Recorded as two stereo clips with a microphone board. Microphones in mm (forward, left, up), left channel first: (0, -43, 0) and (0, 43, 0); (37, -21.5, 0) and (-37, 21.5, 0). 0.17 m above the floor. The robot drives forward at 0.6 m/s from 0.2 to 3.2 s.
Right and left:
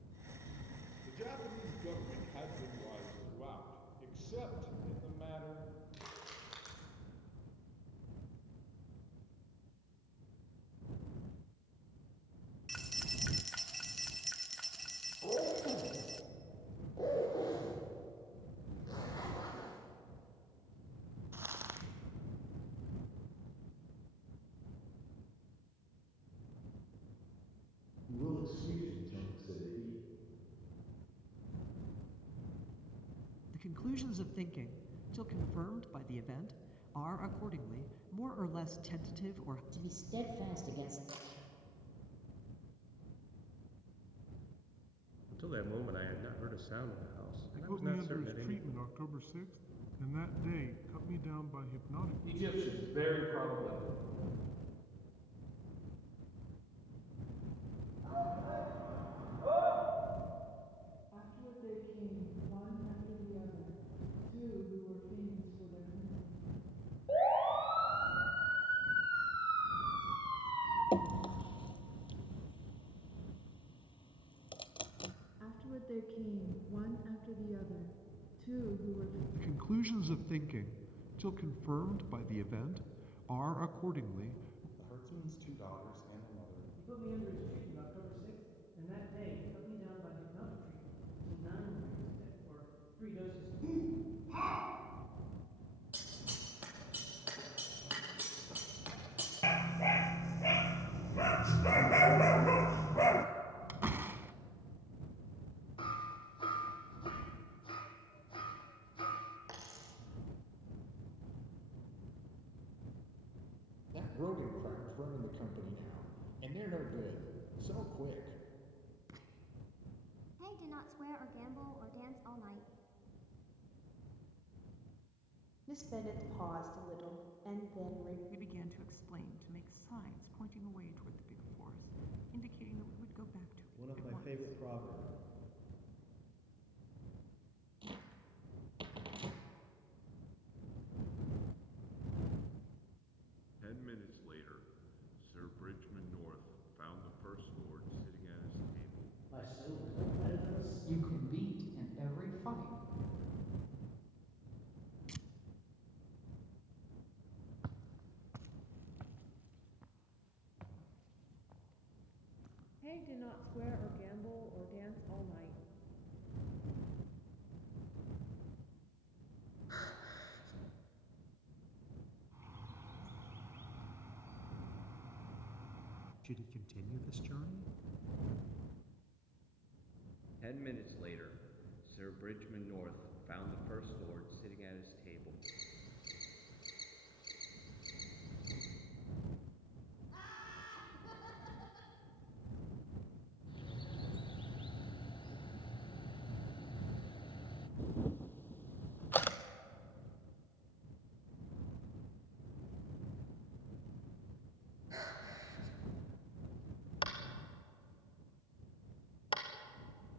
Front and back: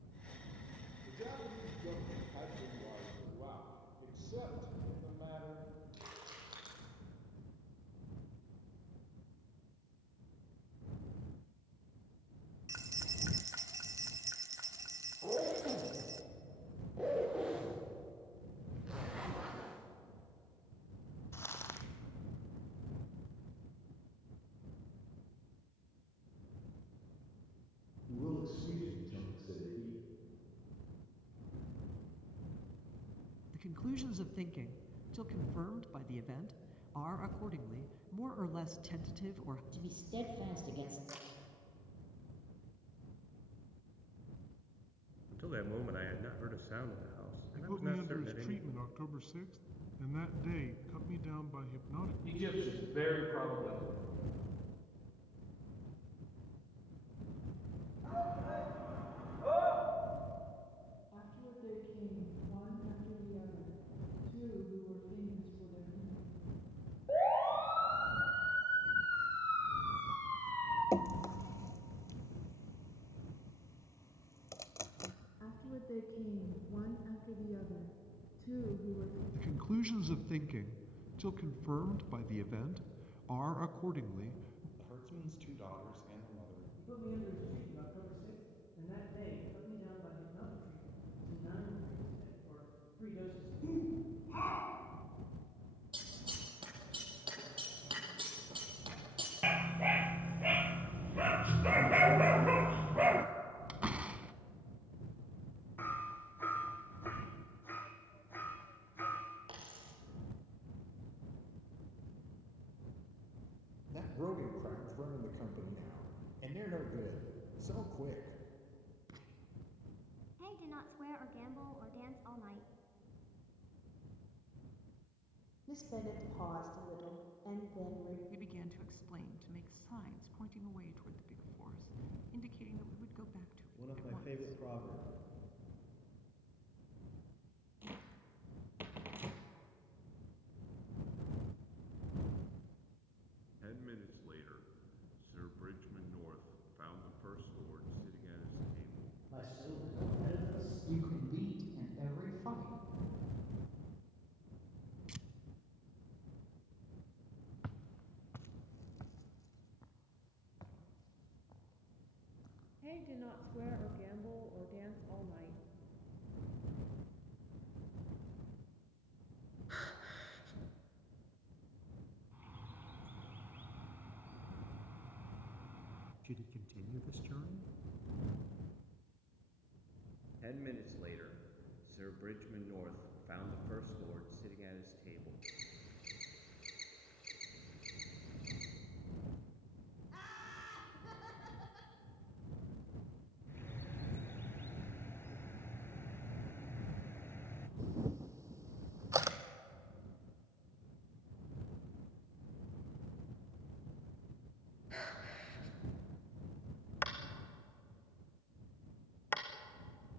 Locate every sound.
1.1 s a man speaking: 170° right, 4 m; by 5.7 s 175° right, 5 m
5.9 s crushing: straight behind, 7.5 m
12.7 s keys jangling: 175° right, 1.2 m
15.2 s a zipper: 130° right, 4.5 m
21.3 s crumpling: 30° left, 1.3 m
28.1 s a man speaking: 65° right, 7 m
33.5 s a man speaking: 150° right, 1.1 m
39.7 s a man speaking: 130° left, 4.5 m
41.1 s a camera shutter: 95° left, 8 m
45.3 s a man speaking: 95° left, 2.0 m
47.6 s a man speaking: 80° left, 1.1 m
52.2 s a man speaking: 40° left, 9.5 m
58.0 s a shout: 60° left, 9.5 m
61.1 s a woman speaking: 30° right, 6 m
67.1 s a siren: 90° right, 6.5 m; by 70.8 s 95° right, 3.5 m
70.9 s dripping: 85° right, 0.6 m
75.4 s a woman speaking: 10° left, 2.0 m
79.3 s a man speaking: 110° left, 1.0 m
84.8 s a man speaking: 130° right, 4.5 m
86.8 s a man speaking: 5° left, 8.5 m
93.6 s a shout: 20° left, 1.4 m
95.9 s scissors: 160° left, 5.5 m
99.4 s a dog barking: 140° right, 1.4 m
103.7 s a door slam: 100° left, 0.8 m
105.8 s hammering: 100° right, 1.9 m
109.5 s a dropped coin: 145° left, 4.5 m
113.9 s a man speaking: 100° left, 4 m
119.1 s writing: 125° left, 2.5 m
120.4 s a woman speaking: 100° left, 1.9 m
125.7 s a woman speaking: 5° left, 5.5 m
128.3 s a woman speaking: 80° right, 1.2 m
133.8 s a man speaking: 30° left, 4 m
137.8 s a cupboard door: 85° left, 1.7 m
143.6 s a man speaking: 155° right, 2 m
149.3 s a man speaking: 160° right, 7 m
150.9 s a woman speaking: 165° right, 8.5 m
155.1 s tearing paper: 155° right, 0.6 m
157.6 s footsteps: 55° left, 0.8 m; by 162.7 s 10° left, 4.5 m
162.8 s a woman speaking: 150° right, 2.5 m
169.7 s breathing: 120° right, 2.5 m
172.3 s a bird: 105° left, 1.1 m
176.2 s a man speaking: 165° right, 1.2 m
180.4 s a man speaking: 155° right, 2.5 m
185.4 s an alarm: 110° right, 4 m
190.1 s laughter: 120° right, 8.5 m
193.5 s a bird: 95° right, 0.7 m
197.8 s a camera shutter: 155° right, 1.1 m
204.9 s breathing: 50° left, 4 m
207.0 s tapping: 95° right, 2.5 m